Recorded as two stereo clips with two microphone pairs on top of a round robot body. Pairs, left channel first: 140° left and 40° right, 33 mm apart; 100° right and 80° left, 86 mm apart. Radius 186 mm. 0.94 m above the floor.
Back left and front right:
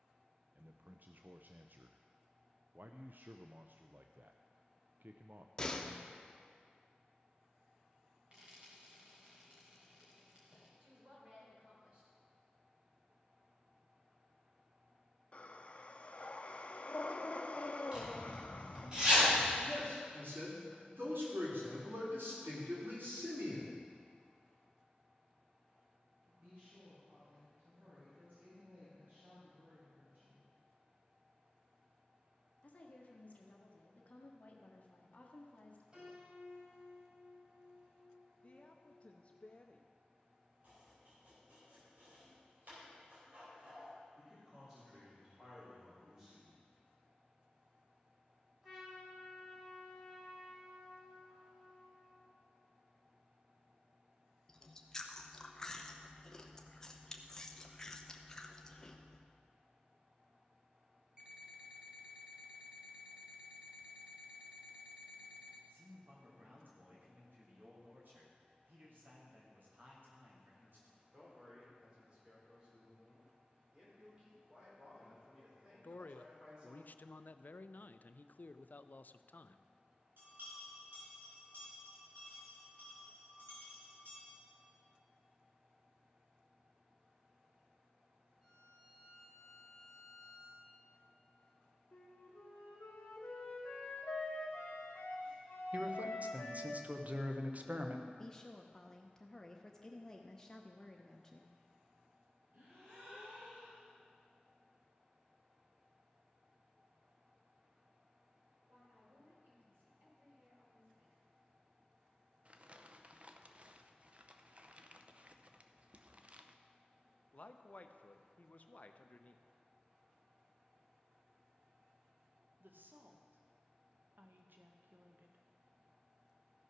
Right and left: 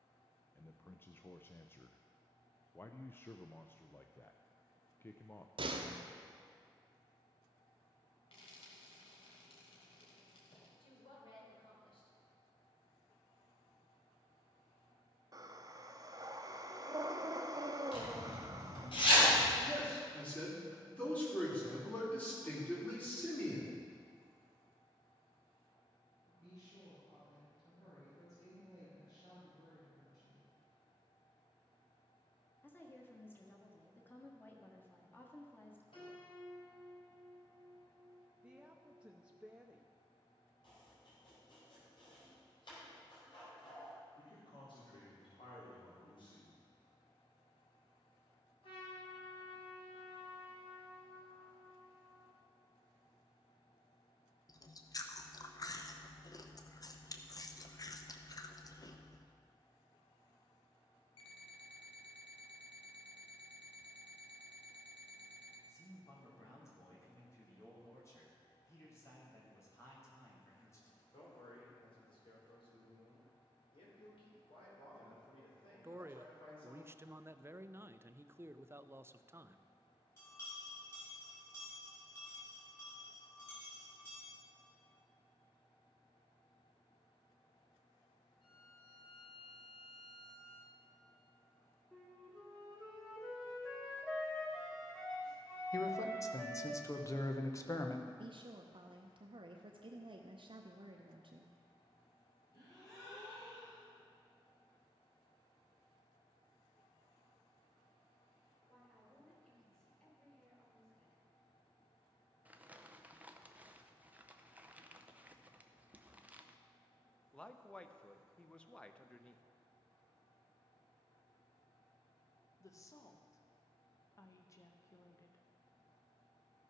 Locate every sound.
0.6 s a man speaking: 40° right, 0.5 m
5.6 s a door slam: 80° left, 0.9 m
8.3 s frying: 90° right, 1.2 m
10.8 s a woman speaking: 85° right, 3.5 m
15.3 s breathing: 115° left, 0.9 m
17.9 s a zipper: 95° right, 4 m
19.6 s a man speaking: 30° right, 3.5 m
26.3 s a woman speaking: 50° right, 4 m
32.6 s a woman speaking: 165° right, 1.5 m
35.9 s a piano: 100° right, 4.5 m
38.4 s a woman speaking: 155° left, 0.8 m
40.6 s chopping: 70° right, 4 m
44.2 s a man speaking: 90° right, 3 m
48.6 s a trumpet: 110° right, 2.5 m
54.5 s chewing: 140° right, 0.9 m
61.2 s an alarm clock: 100° right, 0.7 m
65.7 s a man speaking: 45° right, 3 m
71.1 s a man speaking: 90° right, 4.5 m
75.8 s a man speaking: 140° left, 0.5 m
80.2 s a bell: 40° right, 4 m
88.4 s a violin: 130° right, 1.5 m
91.9 s a flute: 170° left, 0.6 m
95.7 s a man speaking: 60° right, 1.2 m
98.1 s a woman speaking: 75° left, 0.7 m
102.5 s a gasp: 50° right, 4.5 m
108.7 s a woman speaking: 20° right, 3.5 m
112.5 s crumpling: 10° left, 0.8 m
117.3 s a man speaking: 175° right, 0.8 m
122.6 s a woman speaking: 50° right, 0.8 m